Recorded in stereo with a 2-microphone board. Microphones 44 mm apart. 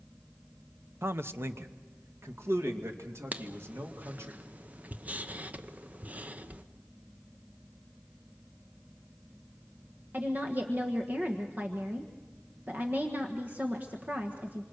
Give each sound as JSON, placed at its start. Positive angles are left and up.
{"t": 1.0, "sound": "a man speaking", "side_deg": -60, "distance_m": 0.9}
{"t": 3.3, "sound": "writing", "side_deg": -35, "distance_m": 0.8}
{"t": 10.1, "sound": "a woman speaking", "side_deg": -45, "distance_m": 1.5}